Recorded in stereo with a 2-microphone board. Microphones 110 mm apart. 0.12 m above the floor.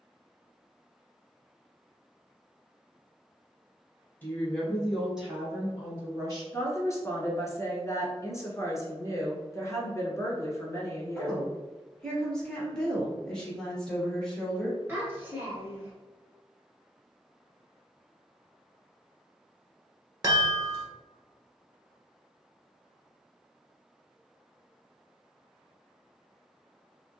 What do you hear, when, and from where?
4.2 s a woman speaking: 15° left (ahead or behind), 1.6 m; by 6.4 s 35° right (ahead or behind), 1.8 m
6.5 s a woman speaking: 30° left (ahead or behind), 1.2 m
11.2 s a woman speaking: 5° left (ahead or behind), 2.0 m
14.9 s a child speaking: 20° right (ahead or behind), 1.9 m
20.2 s a chime: 35° right (ahead or behind), 1.1 m